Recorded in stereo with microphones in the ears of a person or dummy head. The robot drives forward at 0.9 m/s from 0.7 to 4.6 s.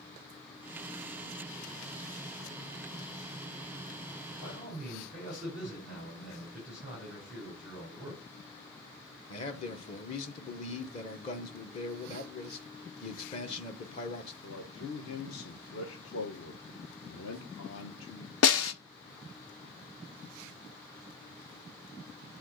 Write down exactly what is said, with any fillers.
By all means, pay us a visit now and then if it does not interfere with your own work. I have, therefore, reason to believe that our guns will bear without risk the expansion of the Pyrox. So I threw him some fresh clover and went on to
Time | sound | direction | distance
4.4 | a man speaking | centre (ahead or behind) | 5 m
9.3 | a man speaking | 35° left (ahead or behind) | 0.8 m
14.4 | a man speaking | 80° left | 1.1 m
18.4 | a snare drum | 65° left (ahead or behind) | 0.9 m